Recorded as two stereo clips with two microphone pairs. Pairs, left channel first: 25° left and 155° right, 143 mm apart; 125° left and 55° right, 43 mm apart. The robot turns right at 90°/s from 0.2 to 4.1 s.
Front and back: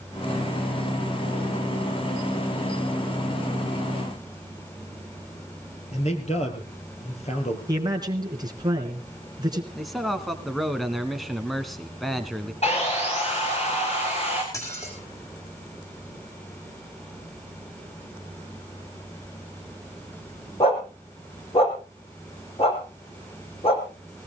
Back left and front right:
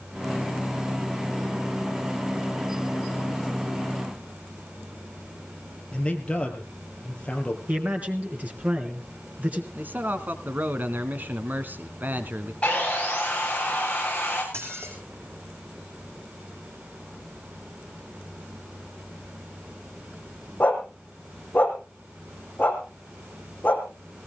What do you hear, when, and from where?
5.9 s a man speaking: 65° left, 4 m
7.7 s a man speaking: 100° right, 3 m
9.8 s a man speaking: 65° right, 1.8 m
12.6 s sawing: 65° left, 6 m
14.5 s dishes clattering: 45° right, 6.5 m
20.6 s a dog barking: 70° left, 4 m